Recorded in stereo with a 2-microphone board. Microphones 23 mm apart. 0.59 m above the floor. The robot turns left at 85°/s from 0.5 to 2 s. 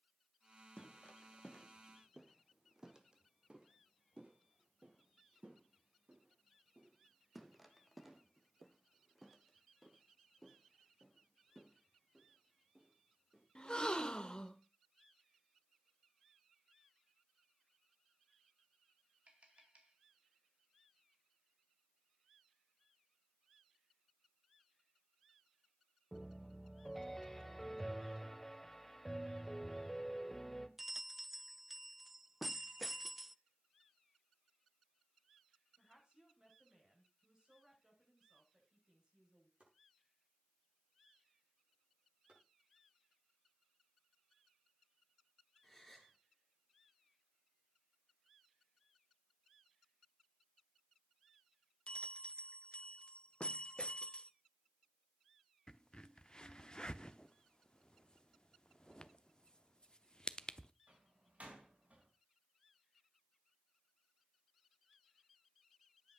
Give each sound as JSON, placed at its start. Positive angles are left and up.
{"t": 0.8, "sound": "footsteps", "side_deg": 50, "distance_m": 2.0}
{"t": 7.3, "sound": "footsteps", "side_deg": 5, "distance_m": 1.4}
{"t": 13.6, "sound": "a gasp", "side_deg": 40, "distance_m": 1.3}
{"t": 19.3, "sound": "tapping", "side_deg": -70, "distance_m": 3.5}
{"t": 26.1, "sound": "a piano", "side_deg": 15, "distance_m": 1.2}
{"t": 30.8, "sound": "a bell", "side_deg": -10, "distance_m": 0.5}
{"t": 35.8, "sound": "a woman speaking", "side_deg": -30, "distance_m": 7.5}
{"t": 39.6, "sound": "chopping", "side_deg": -50, "distance_m": 8.0}
{"t": 45.6, "sound": "a gasp", "side_deg": 5, "distance_m": 5.5}
{"t": 51.9, "sound": "a bell", "side_deg": 50, "distance_m": 0.5}
{"t": 55.7, "sound": "a crack", "side_deg": 35, "distance_m": 0.7}
{"t": 60.9, "sound": "a door slam", "side_deg": -80, "distance_m": 4.0}